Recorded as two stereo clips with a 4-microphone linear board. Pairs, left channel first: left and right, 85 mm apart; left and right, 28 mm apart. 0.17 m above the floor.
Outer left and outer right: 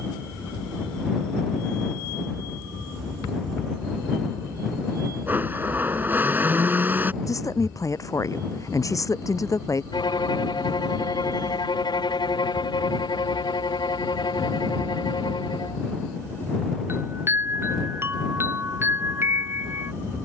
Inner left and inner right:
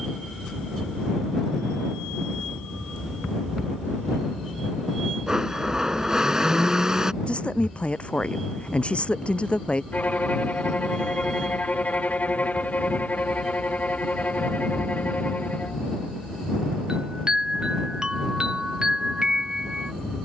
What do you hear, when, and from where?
5.3 s a blender: 25° right (ahead or behind)
7.2 s a woman speaking: 40° left (ahead or behind)
9.9 s a violin: 60° left (ahead or behind)
16.9 s a chime: 30° right (ahead or behind)